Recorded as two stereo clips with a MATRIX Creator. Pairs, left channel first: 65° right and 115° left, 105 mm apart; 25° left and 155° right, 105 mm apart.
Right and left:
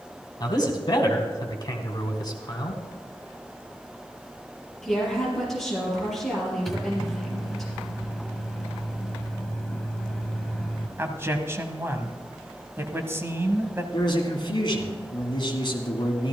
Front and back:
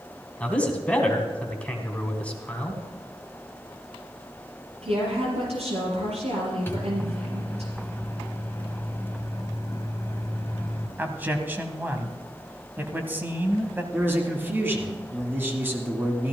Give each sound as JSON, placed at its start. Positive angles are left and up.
{"t": 0.4, "sound": "a man speaking", "azimuth_deg": -50, "distance_m": 2.0}
{"t": 4.8, "sound": "a woman speaking", "azimuth_deg": -155, "distance_m": 5.0}
{"t": 6.7, "sound": "a microwave", "azimuth_deg": 20, "distance_m": 1.4}
{"t": 11.0, "sound": "a man speaking", "azimuth_deg": 150, "distance_m": 1.2}
{"t": 13.9, "sound": "a man speaking", "azimuth_deg": -90, "distance_m": 2.0}